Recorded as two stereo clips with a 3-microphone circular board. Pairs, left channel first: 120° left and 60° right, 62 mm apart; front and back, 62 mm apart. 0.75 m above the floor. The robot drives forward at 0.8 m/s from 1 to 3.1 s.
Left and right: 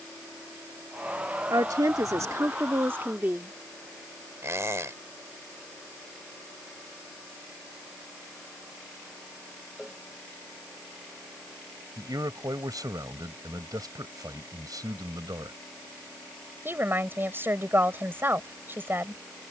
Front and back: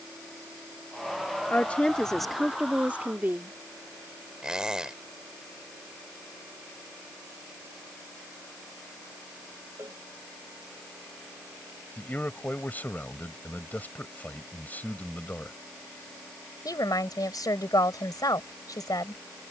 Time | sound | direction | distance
1.5 | a woman speaking | 60° right | ?
4.4 | a squeak | 100° right | ?
9.8 | a cowbell | 140° right | ?
12.0 | a man speaking | 60° right | ?
16.6 | a woman speaking | 5° right | ?